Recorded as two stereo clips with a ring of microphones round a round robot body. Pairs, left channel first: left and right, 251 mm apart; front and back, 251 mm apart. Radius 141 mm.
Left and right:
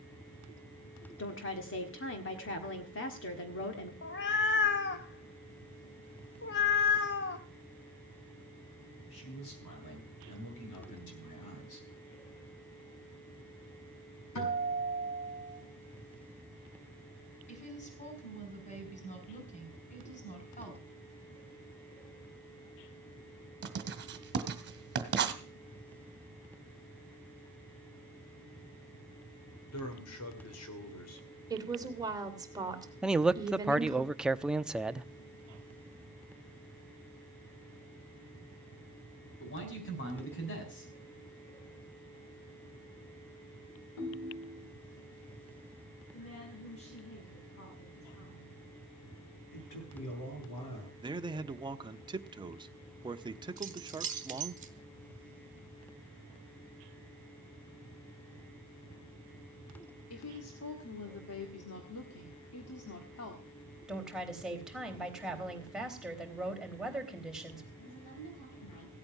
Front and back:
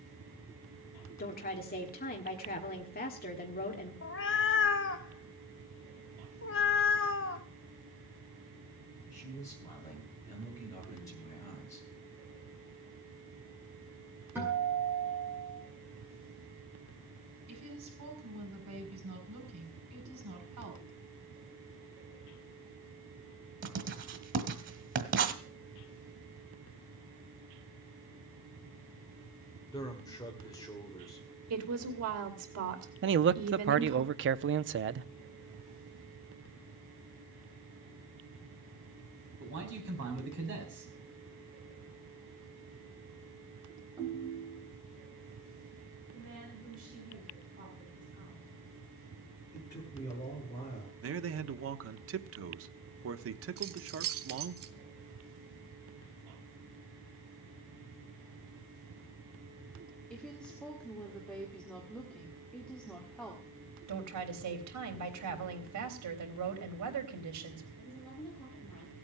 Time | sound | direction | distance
1.2 | a woman speaking | 55° left | 1.5 m
4.0 | a cat meowing | 40° left | 0.6 m
9.1 | a man speaking | 80° left | 9 m
14.3 | a guitar | 95° left | 5.5 m
17.5 | a woman speaking | 145° left | 6 m
23.6 | writing | 135° right | 2.0 m
29.7 | a man speaking | 75° left | 3 m
31.5 | a woman speaking | 165° right | 3 m
33.0 | a man speaking | 175° right | 0.8 m
39.4 | a man speaking | 130° left | 6 m
44.0 | a ringtone | 100° left | 2 m
46.1 | a woman speaking | 120° left | 5.5 m
49.5 | a man speaking | 80° left | 8.5 m
51.0 | a man speaking | 160° right | 1.1 m
53.6 | keys jangling | 150° right | 2.5 m
60.1 | a woman speaking | 85° left | 1.9 m
63.9 | a woman speaking | straight behind | 3.5 m
67.8 | a woman speaking | 85° left | 10 m